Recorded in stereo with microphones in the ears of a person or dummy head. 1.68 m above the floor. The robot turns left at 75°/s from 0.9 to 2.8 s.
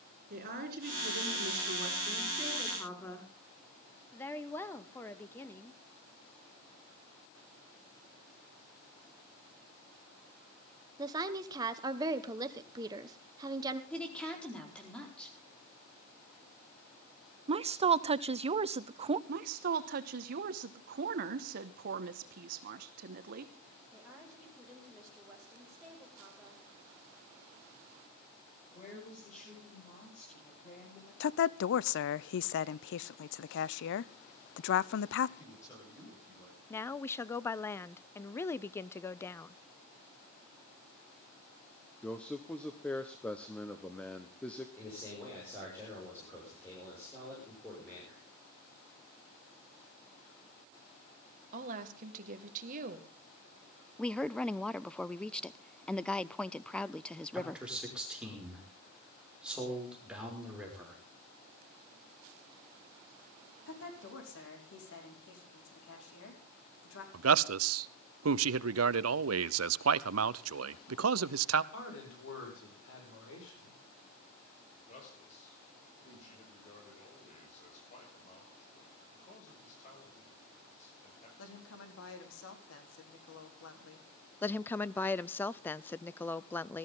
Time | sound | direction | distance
0.3 | a woman speaking | 50° right | 4.5 m
4.1 | a woman speaking | 15° left (ahead or behind) | 1.5 m
11.0 | a woman speaking | 20° right (ahead or behind) | 1.3 m
13.9 | a woman speaking | 10° left (ahead or behind) | 4.5 m
17.5 | a woman speaking | 35° right (ahead or behind) | 0.6 m
19.3 | a woman speaking | 50° right (ahead or behind) | 1.0 m
23.9 | a woman speaking | centre (ahead or behind) | 6 m
28.7 | a woman speaking | 40° left (ahead or behind) | 8.5 m
31.2 | a woman speaking | 65° left (ahead or behind) | 0.6 m
35.4 | a man speaking | 20° left (ahead or behind) | 8 m
36.7 | a woman speaking | 15° left (ahead or behind) | 0.5 m
42.0 | a man speaking | 10° left (ahead or behind) | 1.1 m
44.8 | a man speaking | 15° left (ahead or behind) | 6.5 m
51.5 | a woman speaking | 45° right (ahead or behind) | 1.8 m
54.0 | a woman speaking | 5° left (ahead or behind) | 0.7 m
57.3 | a man speaking | 5° right (ahead or behind) | 5.5 m
63.7 | a woman speaking | 70° left (ahead or behind) | 5 m
67.1 | a man speaking | 80° right | 0.7 m
71.7 | a man speaking | 80° left | 7.5 m
74.8 | a man speaking | 40° left (ahead or behind) | 6.5 m
81.4 | a woman speaking | 85° left | 3.5 m
84.4 | a woman speaking | 15° left (ahead or behind) | 0.5 m